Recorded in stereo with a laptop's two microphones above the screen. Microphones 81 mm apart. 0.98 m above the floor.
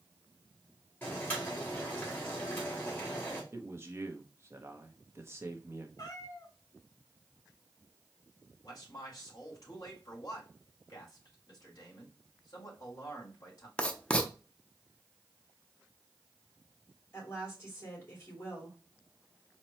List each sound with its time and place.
1.0 s boiling: 25° left (ahead or behind), 1.9 m
3.5 s a man speaking: 30° right (ahead or behind), 0.8 m
6.0 s a cat meowing: 45° left (ahead or behind), 1.4 m
8.6 s a man speaking: 50° left (ahead or behind), 2.5 m
13.8 s writing: 15° left (ahead or behind), 0.6 m
17.1 s a woman speaking: 35° left (ahead or behind), 2.5 m